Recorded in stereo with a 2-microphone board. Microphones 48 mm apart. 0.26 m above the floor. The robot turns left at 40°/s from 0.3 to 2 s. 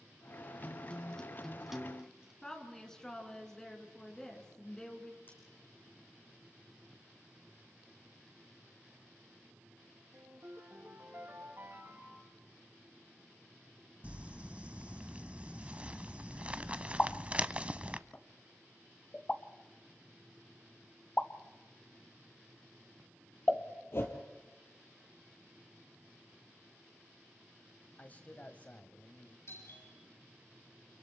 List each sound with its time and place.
0.6 s a guitar: 40° left, 2.5 m; by 2.3 s 15° right, 2.5 m
2.4 s a woman speaking: 10° left (ahead or behind), 3.5 m
5.3 s scissors: 35° left (ahead or behind), 5 m
10.1 s a ringtone: 55° right (ahead or behind), 8.5 m
14.0 s crumpling: 20° right (ahead or behind), 0.6 m
17.0 s a pop: 30° left (ahead or behind), 1.1 m
23.9 s a whoosh: 45° left (ahead or behind), 2.5 m
28.0 s a man speaking: 30° left (ahead or behind), 1.8 m
29.5 s a doorbell: 55° left (ahead or behind), 9 m